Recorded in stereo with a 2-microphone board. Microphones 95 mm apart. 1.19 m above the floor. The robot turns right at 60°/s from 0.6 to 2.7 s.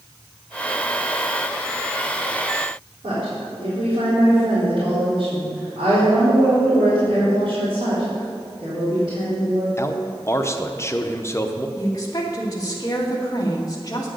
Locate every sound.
3.0 s a woman speaking: 65° right (ahead or behind), 4 m
9.8 s a man speaking: 25° left (ahead or behind), 0.8 m
11.8 s a woman speaking: 40° left (ahead or behind), 2 m